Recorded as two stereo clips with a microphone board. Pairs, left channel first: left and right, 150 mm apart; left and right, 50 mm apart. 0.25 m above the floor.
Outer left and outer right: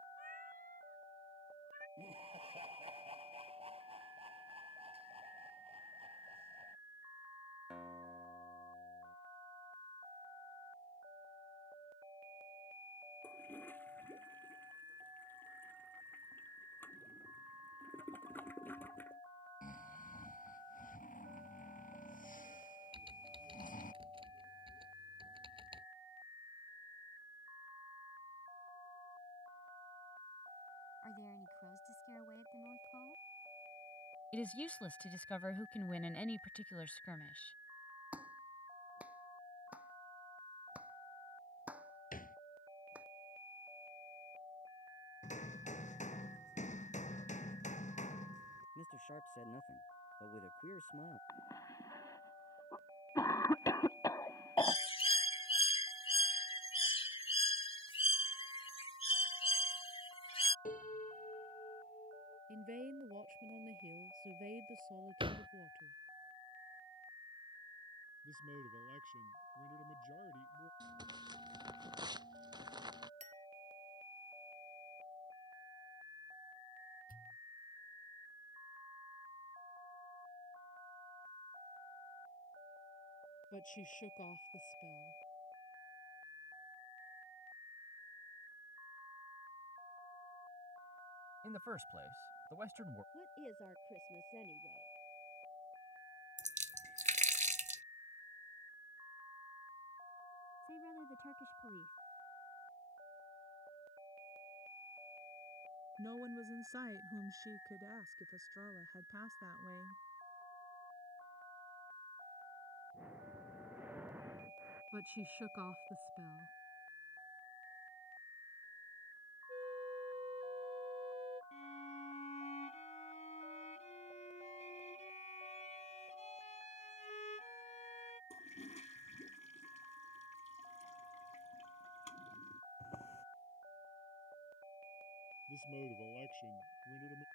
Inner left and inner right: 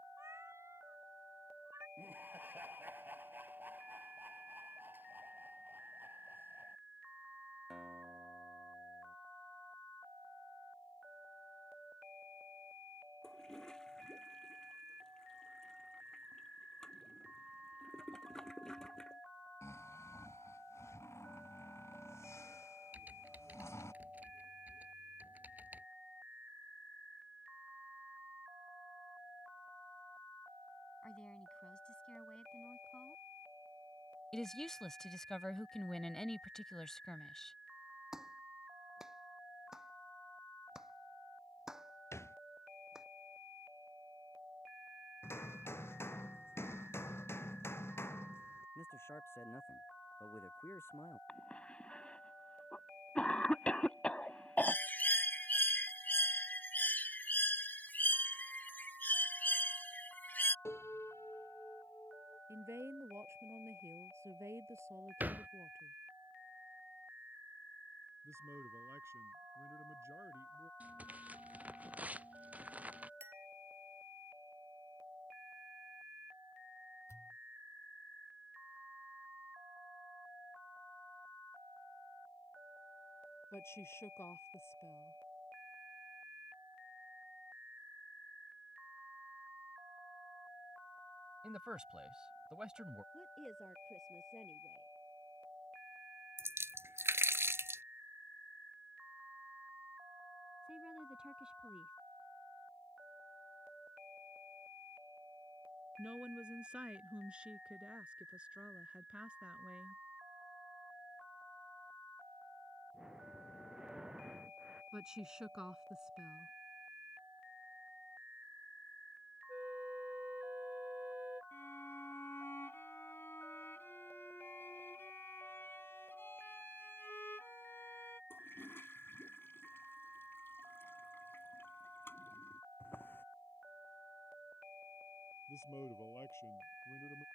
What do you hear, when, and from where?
0.2 s a cat meowing: 75° right (ahead or behind)
2.0 s laughter: 45° right (ahead or behind)
7.7 s a guitar: 5° right (ahead or behind)
13.2 s a toilet flushing: 15° left (ahead or behind)
19.6 s snoring: 70° left (ahead or behind)
22.9 s typing on a keyboard: 40° right (ahead or behind)
31.0 s a woman speaking: 20° left (ahead or behind)
34.3 s a woman speaking: 10° left (ahead or behind)
38.1 s a clap: 10° right (ahead or behind)
42.1 s a thud: 75° left (ahead or behind)
45.2 s hammering: 55° left (ahead or behind)
48.8 s a man speaking: 60° left (ahead or behind)
51.3 s a cough: 25° left (ahead or behind)
54.6 s a bird: 45° left (ahead or behind)
60.6 s a piano: 70° left (ahead or behind)
62.5 s a woman speaking: 75° right (ahead or behind)
65.2 s a thud: 35° right (ahead or behind)
68.2 s a man speaking: 70° right (ahead or behind)
70.8 s tearing paper: 30° right (ahead or behind)
73.2 s a clink: 55° right (ahead or behind)
77.1 s a pop: 75° left (ahead or behind)
83.5 s a woman speaking: 65° left (ahead or behind)
91.4 s a man speaking: 20° right (ahead or behind)
93.1 s a woman speaking: 5° left (ahead or behind)
96.4 s a splash: 60° right (ahead or behind)
100.6 s a woman speaking: 15° right (ahead or behind)
106.0 s a woman speaking: 25° right (ahead or behind)
112.9 s breathing: 10° right (ahead or behind)
114.9 s a woman speaking: 10° right (ahead or behind)
119.5 s a flute: 40° right (ahead or behind)
121.5 s a violin: 55° left (ahead or behind)
128.3 s a toilet flushing: 55° left (ahead or behind)
132.8 s a drawer: 50° left (ahead or behind)
135.5 s a man speaking: 70° left (ahead or behind)